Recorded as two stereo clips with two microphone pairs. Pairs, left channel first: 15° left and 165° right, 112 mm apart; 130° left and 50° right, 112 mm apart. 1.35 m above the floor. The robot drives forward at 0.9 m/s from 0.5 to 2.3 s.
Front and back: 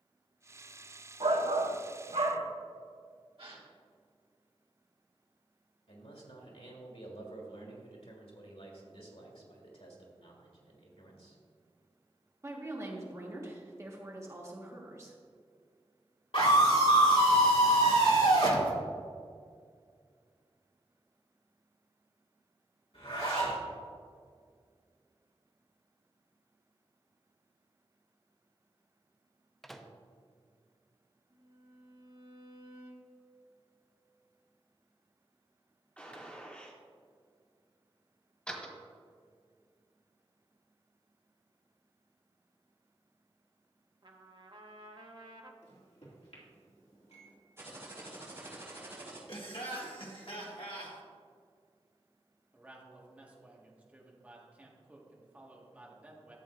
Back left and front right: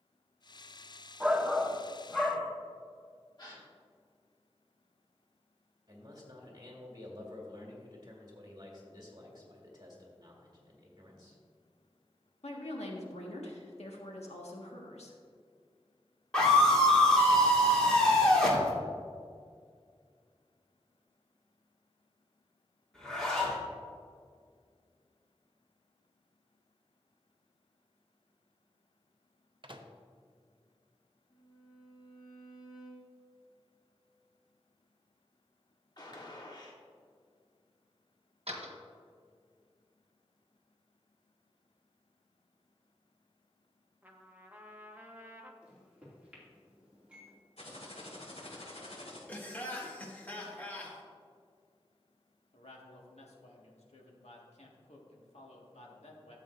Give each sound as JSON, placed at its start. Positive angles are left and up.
{"t": 1.2, "sound": "a shout", "azimuth_deg": -130, "distance_m": 0.8}
{"t": 3.4, "sound": "a gasp", "azimuth_deg": 170, "distance_m": 2.0}
{"t": 5.9, "sound": "a man speaking", "azimuth_deg": 0, "distance_m": 2.0}
{"t": 12.4, "sound": "a woman speaking", "azimuth_deg": 135, "distance_m": 1.5}
{"t": 16.3, "sound": "a scream", "azimuth_deg": 45, "distance_m": 3.0}
{"t": 22.9, "sound": "a zipper", "azimuth_deg": 45, "distance_m": 3.5}
{"t": 29.6, "sound": "a microwave", "azimuth_deg": -70, "distance_m": 0.6}
{"t": 31.3, "sound": "a violin", "azimuth_deg": 165, "distance_m": 3.0}
{"t": 36.0, "sound": "a gunshot", "azimuth_deg": 90, "distance_m": 1.3}
{"t": 38.5, "sound": "a door slam", "azimuth_deg": -65, "distance_m": 1.1}
{"t": 44.0, "sound": "a trumpet", "azimuth_deg": -125, "distance_m": 0.8}
{"t": 45.6, "sound": "a microwave", "azimuth_deg": 25, "distance_m": 2.5}
{"t": 47.6, "sound": "typing on a keyboard", "azimuth_deg": 135, "distance_m": 3.5}
{"t": 49.3, "sound": "laughter", "azimuth_deg": 55, "distance_m": 1.7}
{"t": 52.5, "sound": "a man speaking", "azimuth_deg": 120, "distance_m": 1.6}